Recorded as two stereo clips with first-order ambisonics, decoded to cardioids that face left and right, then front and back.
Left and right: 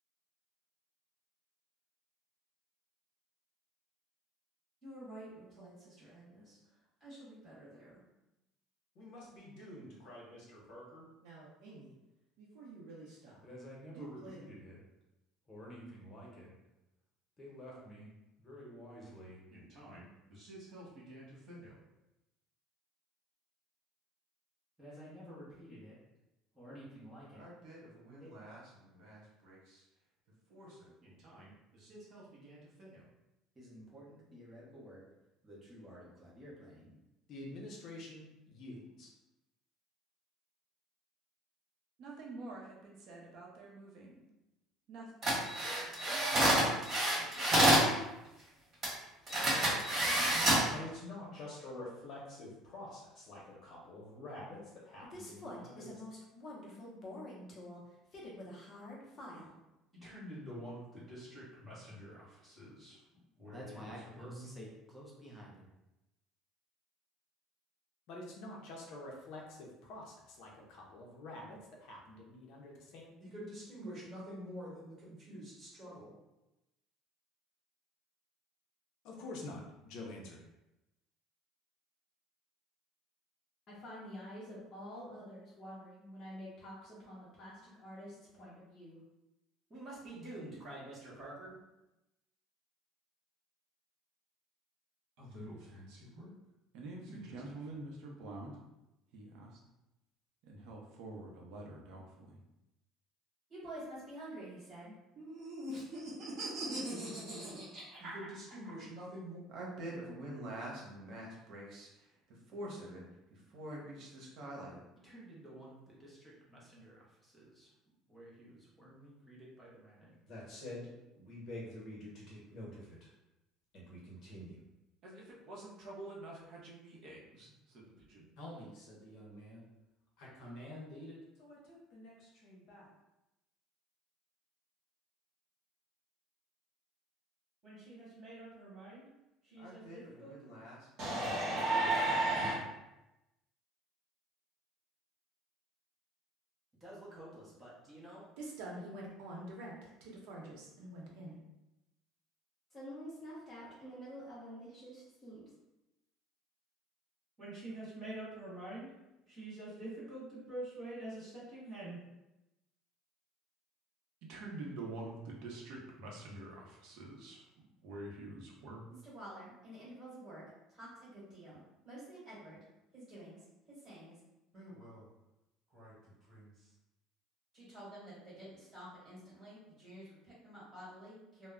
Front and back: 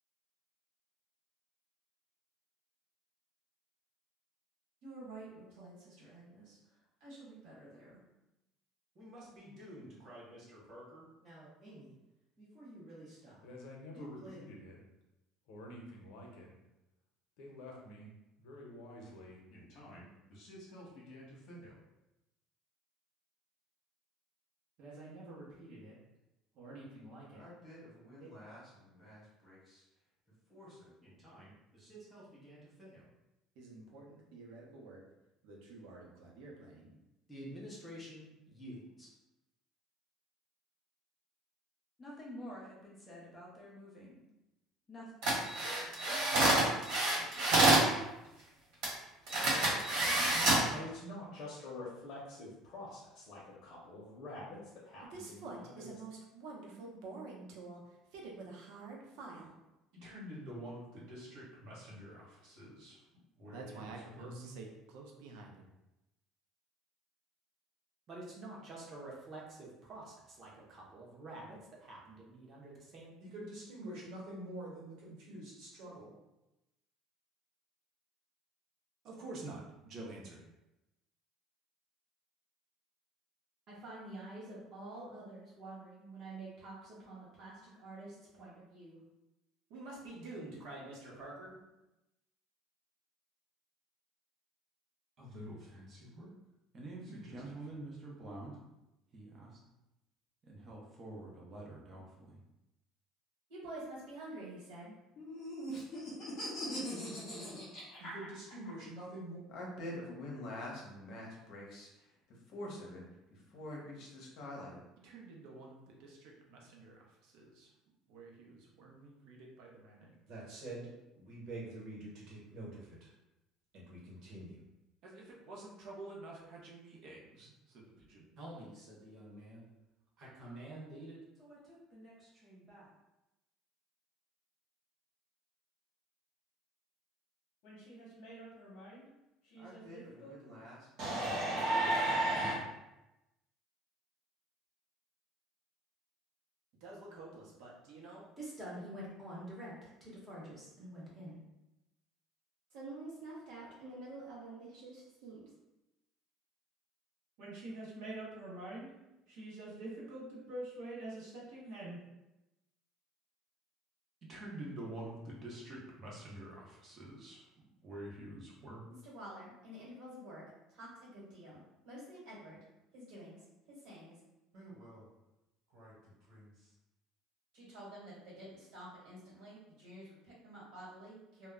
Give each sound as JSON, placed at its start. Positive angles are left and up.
{"t": 4.8, "sound": "a woman speaking", "azimuth_deg": -165, "distance_m": 1.3}
{"t": 8.9, "sound": "a man speaking", "azimuth_deg": 125, "distance_m": 0.9}
{"t": 11.2, "sound": "a man speaking", "azimuth_deg": -105, "distance_m": 0.6}
{"t": 13.4, "sound": "a man speaking", "azimuth_deg": 15, "distance_m": 0.7}
{"t": 19.5, "sound": "a man speaking", "azimuth_deg": -40, "distance_m": 0.8}
{"t": 24.8, "sound": "a man speaking", "azimuth_deg": -175, "distance_m": 0.7}
{"t": 27.3, "sound": "a man speaking", "azimuth_deg": -75, "distance_m": 1.1}
{"t": 31.0, "sound": "a man speaking", "azimuth_deg": -100, "distance_m": 0.7}
{"t": 33.5, "sound": "a man speaking", "azimuth_deg": -165, "distance_m": 0.7}
{"t": 37.3, "sound": "a man speaking", "azimuth_deg": 70, "distance_m": 0.5}
{"t": 42.0, "sound": "a woman speaking", "azimuth_deg": -70, "distance_m": 0.5}
{"t": 45.2, "sound": "a drill", "azimuth_deg": -160, "distance_m": 1.3}
{"t": 50.7, "sound": "a man speaking", "azimuth_deg": 45, "distance_m": 0.6}
{"t": 55.0, "sound": "a woman speaking", "azimuth_deg": 155, "distance_m": 0.6}
{"t": 59.9, "sound": "a man speaking", "azimuth_deg": -175, "distance_m": 1.2}
{"t": 63.5, "sound": "a man speaking", "azimuth_deg": 180, "distance_m": 0.5}
{"t": 68.1, "sound": "a man speaking", "azimuth_deg": 120, "distance_m": 0.5}
{"t": 73.2, "sound": "a woman speaking", "azimuth_deg": -160, "distance_m": 1.2}
{"t": 79.0, "sound": "a man speaking", "azimuth_deg": 125, "distance_m": 0.5}
{"t": 83.7, "sound": "a woman speaking", "azimuth_deg": 140, "distance_m": 0.7}
{"t": 89.7, "sound": "a man speaking", "azimuth_deg": -165, "distance_m": 0.9}
{"t": 95.2, "sound": "a man speaking", "azimuth_deg": -110, "distance_m": 1.0}
{"t": 96.7, "sound": "a man speaking", "azimuth_deg": -115, "distance_m": 0.6}
{"t": 103.5, "sound": "a woman speaking", "azimuth_deg": -155, "distance_m": 1.2}
{"t": 105.2, "sound": "laughter", "azimuth_deg": -45, "distance_m": 0.6}
{"t": 108.0, "sound": "a woman speaking", "azimuth_deg": -155, "distance_m": 1.3}
{"t": 109.5, "sound": "a man speaking", "azimuth_deg": -40, "distance_m": 0.7}
{"t": 115.0, "sound": "a man speaking", "azimuth_deg": -175, "distance_m": 0.6}
{"t": 120.3, "sound": "a man speaking", "azimuth_deg": 140, "distance_m": 1.0}
{"t": 125.0, "sound": "a man speaking", "azimuth_deg": -140, "distance_m": 0.7}
{"t": 128.4, "sound": "a man speaking", "azimuth_deg": 120, "distance_m": 1.1}
{"t": 131.3, "sound": "a woman speaking", "azimuth_deg": 110, "distance_m": 0.8}
{"t": 137.6, "sound": "a woman speaking", "azimuth_deg": -15, "distance_m": 0.8}
{"t": 139.6, "sound": "a man speaking", "azimuth_deg": 125, "distance_m": 0.9}
{"t": 141.0, "sound": "a shout", "azimuth_deg": -140, "distance_m": 1.0}
{"t": 146.7, "sound": "a man speaking", "azimuth_deg": -165, "distance_m": 0.8}
{"t": 148.4, "sound": "a woman speaking", "azimuth_deg": -100, "distance_m": 0.8}
{"t": 152.7, "sound": "a woman speaking", "azimuth_deg": 180, "distance_m": 0.6}
{"t": 157.4, "sound": "a woman speaking", "azimuth_deg": -165, "distance_m": 1.3}
{"t": 164.2, "sound": "a man speaking", "azimuth_deg": -115, "distance_m": 0.6}
{"t": 168.9, "sound": "a woman speaking", "azimuth_deg": -160, "distance_m": 1.2}
{"t": 174.5, "sound": "a man speaking", "azimuth_deg": -160, "distance_m": 1.3}
{"t": 177.5, "sound": "a woman speaking", "azimuth_deg": -165, "distance_m": 1.3}